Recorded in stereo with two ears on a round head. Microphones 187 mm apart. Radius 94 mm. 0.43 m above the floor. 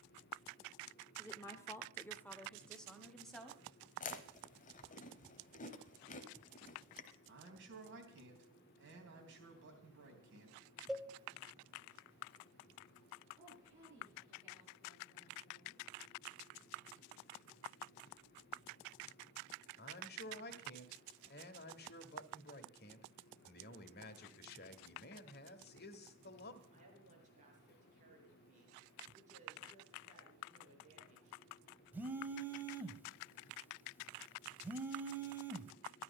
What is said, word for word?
Is it my fault that your father has dishonored himself? I'm sure I can't, and I'm sure Button Bright can't. Oh, Patty, I'm sure I can't, and I'm sure Button Bright can't. And the only magic the Shaggy Man has is the lump. I have a lunch basket to carry with me, which is just a advantage.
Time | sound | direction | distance
1.2 | a woman speaking | 15° left (ahead or behind) | 0.9 m
4.0 | chewing | 40° left (ahead or behind) | 1.0 m
7.3 | a man speaking | 60° right (ahead or behind) | 3.5 m
10.9 | a cowbell | centre (ahead or behind) | 0.8 m
13.4 | a woman speaking | 15° right (ahead or behind) | 9.5 m
19.8 | a man speaking | 50° left (ahead or behind) | 1.5 m
26.7 | a woman speaking | 35° right (ahead or behind) | 6 m
31.9 | a phone buzzing | 10° right (ahead or behind) | 0.9 m